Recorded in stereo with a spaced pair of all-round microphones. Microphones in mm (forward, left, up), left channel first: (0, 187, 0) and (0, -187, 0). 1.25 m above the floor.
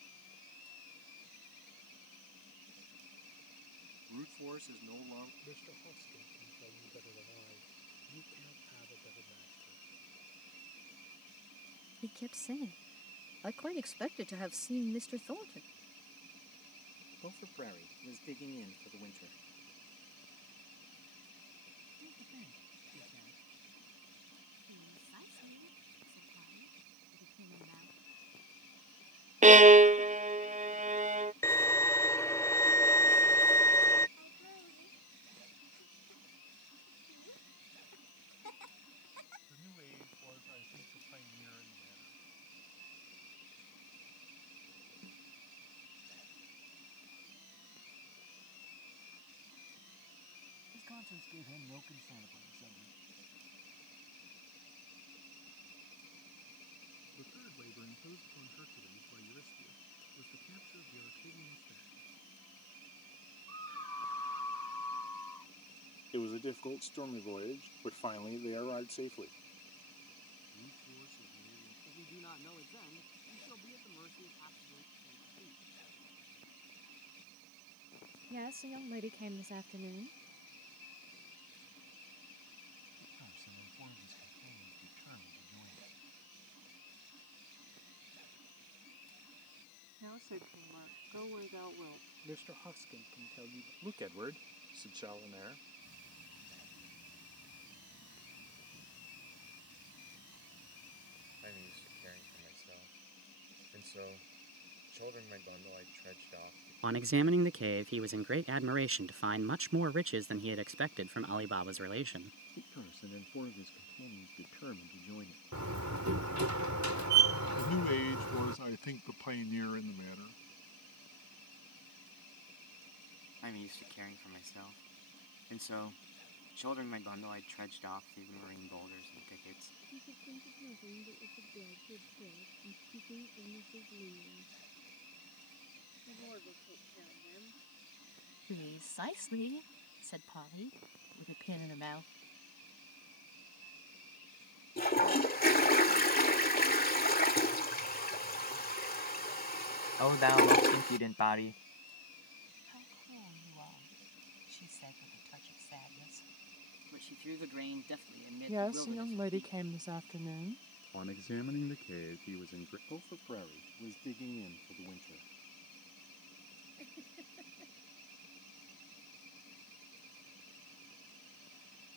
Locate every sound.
4.1 s a man speaking: 70° right (ahead or behind)
5.4 s a man speaking: 25° left (ahead or behind)
12.0 s a woman speaking: centre (ahead or behind)
17.2 s a man speaking: 25° left (ahead or behind)
22.0 s a man speaking: 25° right (ahead or behind)
24.7 s a woman speaking: 75° right (ahead or behind)
29.4 s a violin: 20° right (ahead or behind)
31.4 s a violin: 10° left (ahead or behind)
34.2 s laughter: 60° left (ahead or behind)
39.5 s a man speaking: 5° left (ahead or behind)
45.0 s a snare drum: 40° right (ahead or behind)
50.7 s a man speaking: 10° right (ahead or behind)
57.1 s a man speaking: 40° left (ahead or behind)
63.5 s a scream: 80° left
66.1 s a man speaking: 15° left (ahead or behind)
70.5 s a man speaking: 30° left (ahead or behind)
71.8 s a man speaking: 10° left (ahead or behind)
78.3 s a woman speaking: 25° right (ahead or behind)
83.0 s a man speaking: 60° left (ahead or behind)
90.0 s a woman speaking: 60° right (ahead or behind)
92.2 s a man speaking: 5° right (ahead or behind)
93.8 s a man speaking: 10° right (ahead or behind)
95.8 s ticking: 40° right (ahead or behind)
101.4 s a man speaking: 25° right (ahead or behind)
106.8 s a man speaking: 35° right (ahead or behind)
112.6 s a man speaking: 45° left (ahead or behind)
115.5 s a door slam: 45° right (ahead or behind)
117.6 s a man speaking: 75° left (ahead or behind)
123.4 s a man speaking: 60° left (ahead or behind)
129.8 s a woman speaking: 5° left (ahead or behind)
136.1 s a woman speaking: 30° left (ahead or behind)
138.5 s a woman speaking: 80° left
144.8 s a toilet flushing: 25° left (ahead or behind)
150.0 s a man speaking: 80° left
152.7 s a woman speaking: 75° right (ahead or behind)
156.9 s a man speaking: 65° right (ahead or behind)
158.5 s a woman speaking: 10° right (ahead or behind)
160.9 s a man speaking: 35° left (ahead or behind)
162.9 s a man speaking: 20° left (ahead or behind)
166.8 s a giggle: 5° left (ahead or behind)